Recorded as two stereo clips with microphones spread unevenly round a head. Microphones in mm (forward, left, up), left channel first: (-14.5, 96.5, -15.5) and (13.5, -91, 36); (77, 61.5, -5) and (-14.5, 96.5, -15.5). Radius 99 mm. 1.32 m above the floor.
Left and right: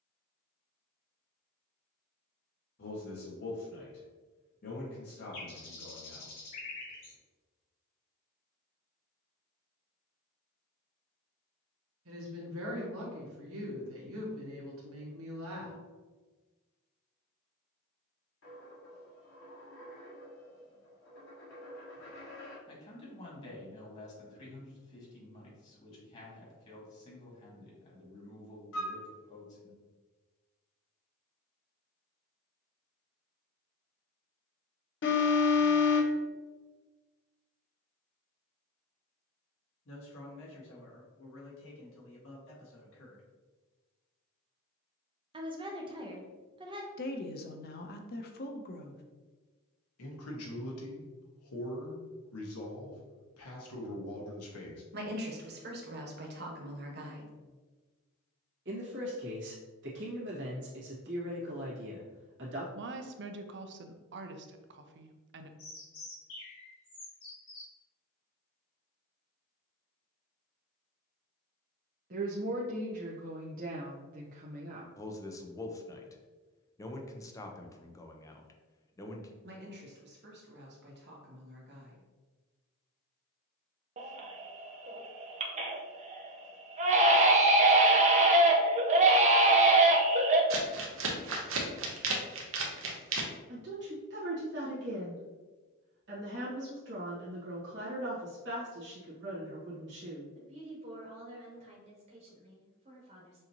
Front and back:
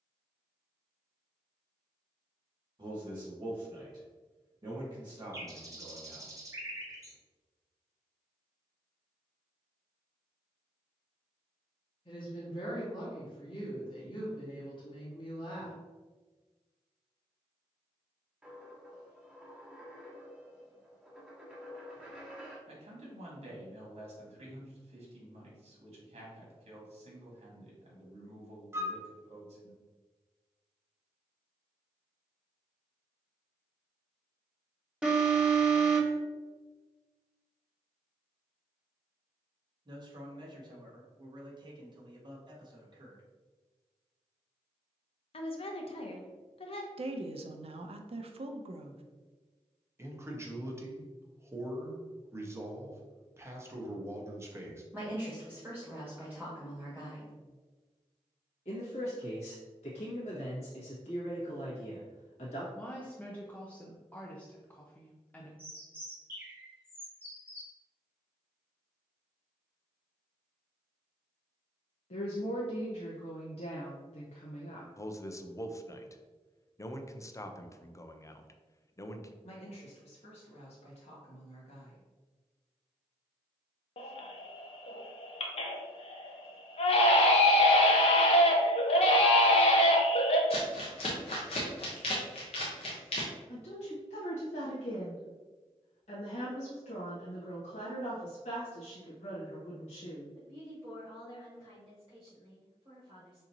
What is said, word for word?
Calls this wolf night. No one can stop him from going out. It has been very lucky for you that you have been able to make me laugh. I counted one day no less than three hundred fifty mice which a cat had killed single handed at the removal of the lick of oats in the. No strong measures, however, were really taken till the above episode occurred. I was rather tired, but had. Dahlias are now at their full growth. Incredulity, horror, resolve passed over Waldron's face. My interest was first roused by talk among our guide. In the first case, the king of events is a theoretical idea. Adopt- Why is Smerdyakov an artist at coffee? And there is more danger going down than coming up. Calls this wolf night. No one can stop him from going out. No one can. My interest was first roused by talk among our guide. And don't you ever do that again. And the hand was withdrawn, and the girl clattered off as fast as she could run in her wooden shoe. The beauty bore all their unkindness patiently for her father's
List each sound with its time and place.
2.8 s a man speaking: 125° left, 1.4 m
5.3 s a bird: 105° left, 1.7 m
12.1 s a woman speaking: 80° right, 1.5 m
18.4 s a dropped coin: 80° left, 1.8 m
22.7 s a man speaking: 155° left, 1.7 m
28.7 s a flute: 95° left, 0.8 m
35.0 s an alarm: 80° left, 1.5 m
39.9 s a man speaking: 120° left, 1.6 m
45.3 s a woman speaking: 20° right, 0.8 m
47.0 s a woman speaking: 145° left, 0.7 m
50.0 s a man speaking: 95° left, 1.4 m
54.9 s a woman speaking: 120° right, 1.0 m
58.6 s a man speaking: 50° right, 1.6 m
62.7 s a woman speaking: 105° right, 0.5 m
65.6 s a bird: 85° left, 1.8 m
72.1 s a woman speaking: 35° right, 0.7 m
75.0 s a man speaking: 40° left, 0.6 m
79.4 s a woman speaking: 45° right, 1.5 m
84.0 s a baby crying: 30° right, 0.7 m
90.5 s crumpling: 65° right, 0.8 m
93.5 s a woman speaking: 50° right, 1.4 m
100.3 s a woman speaking: 140° right, 0.9 m